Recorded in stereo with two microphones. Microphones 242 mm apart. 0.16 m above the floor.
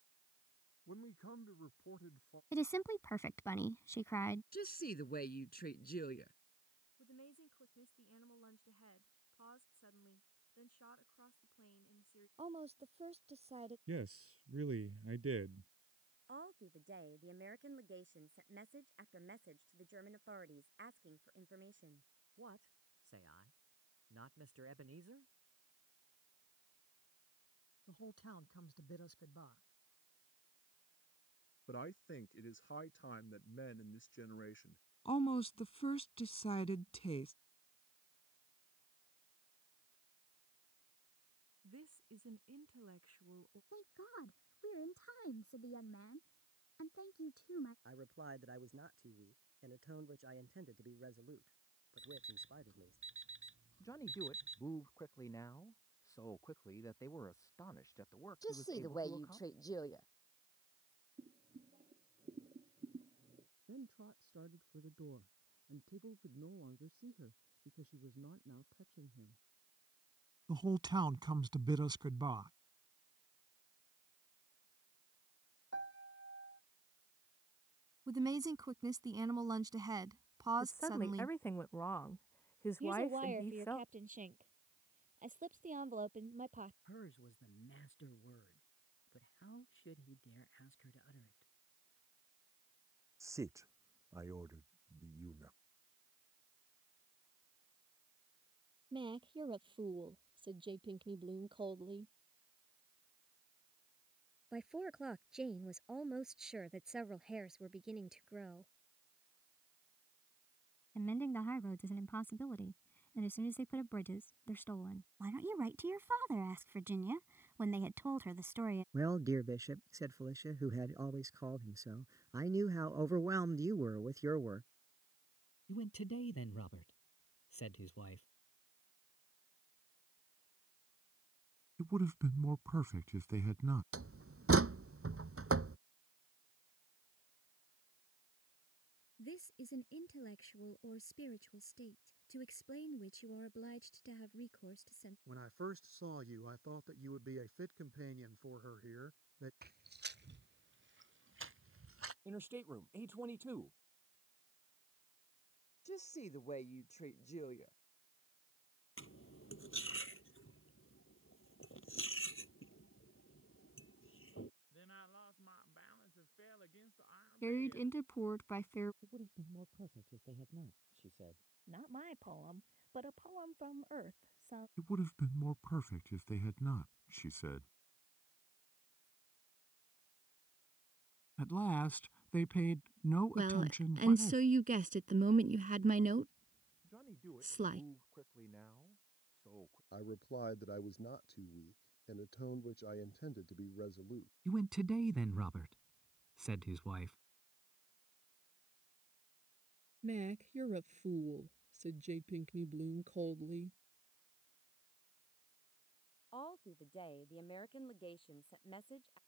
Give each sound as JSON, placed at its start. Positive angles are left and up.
{"t": 0.9, "sound": "a man speaking", "side_deg": 70}
{"t": 2.5, "sound": "a woman speaking", "side_deg": 10}
{"t": 4.5, "sound": "a woman speaking", "side_deg": 40}
{"t": 7.0, "sound": "a woman speaking", "side_deg": 85}
{"t": 12.4, "sound": "a woman speaking", "side_deg": -25}
{"t": 13.9, "sound": "a man speaking", "side_deg": -70}
{"t": 16.3, "sound": "a woman speaking", "side_deg": -50}
{"t": 22.4, "sound": "a man speaking", "side_deg": -70}
{"t": 27.9, "sound": "a man speaking", "side_deg": 75}
{"t": 31.7, "sound": "a man speaking", "side_deg": 50}
{"t": 35.0, "sound": "a woman speaking", "side_deg": 25}
{"t": 41.6, "sound": "a woman speaking", "side_deg": -85}
{"t": 43.7, "sound": "a woman speaking", "side_deg": 70}
{"t": 47.9, "sound": "a man speaking", "side_deg": -60}
{"t": 52.0, "sound": "an alarm clock", "side_deg": -60}
{"t": 53.8, "sound": "a man speaking", "side_deg": 15}
{"t": 58.4, "sound": "a woman speaking", "side_deg": 15}
{"t": 61.2, "sound": "boiling", "side_deg": -30}
{"t": 63.7, "sound": "a woman speaking", "side_deg": -70}
{"t": 70.5, "sound": "a man speaking", "side_deg": -20}
{"t": 75.7, "sound": "a piano", "side_deg": 80}
{"t": 78.1, "sound": "a woman speaking", "side_deg": -15}
{"t": 80.6, "sound": "a woman speaking", "side_deg": 10}
{"t": 82.8, "sound": "a woman speaking", "side_deg": -30}
{"t": 86.8, "sound": "a man speaking", "side_deg": 55}
{"t": 93.2, "sound": "a man speaking", "side_deg": -10}
{"t": 98.9, "sound": "a woman speaking", "side_deg": -20}
{"t": 104.5, "sound": "a woman speaking", "side_deg": -5}
{"t": 111.0, "sound": "a woman speaking", "side_deg": 10}
{"t": 115.2, "sound": "a woman speaking", "side_deg": -10}
{"t": 118.9, "sound": "a man speaking", "side_deg": -15}
{"t": 125.7, "sound": "a man speaking", "side_deg": 70}
{"t": 131.8, "sound": "a man speaking", "side_deg": -10}
{"t": 133.9, "sound": "a door slam", "side_deg": -65}
{"t": 139.2, "sound": "a woman speaking", "side_deg": 65}
{"t": 145.3, "sound": "a man speaking", "side_deg": -60}
{"t": 149.6, "sound": "footsteps", "side_deg": -40}
{"t": 152.2, "sound": "a man speaking", "side_deg": -10}
{"t": 155.8, "sound": "a woman speaking", "side_deg": 30}
{"t": 159.0, "sound": "cutlery clinking", "side_deg": 60}
{"t": 164.7, "sound": "a woman speaking", "side_deg": 60}
{"t": 167.4, "sound": "a woman speaking", "side_deg": 10}
{"t": 169.0, "sound": "a man speaking", "side_deg": -30}
{"t": 171.7, "sound": "a woman speaking", "side_deg": -30}
{"t": 174.8, "sound": "a man speaking", "side_deg": 10}
{"t": 181.4, "sound": "a woman speaking", "side_deg": 5}
{"t": 183.3, "sound": "a woman speaking", "side_deg": -35}
{"t": 186.8, "sound": "a man speaking", "side_deg": 0}
{"t": 189.9, "sound": "a man speaking", "side_deg": 45}
{"t": 194.4, "sound": "a man speaking", "side_deg": 0}
{"t": 200.0, "sound": "a woman speaking", "side_deg": -30}
{"t": 206.3, "sound": "a woman speaking", "side_deg": 20}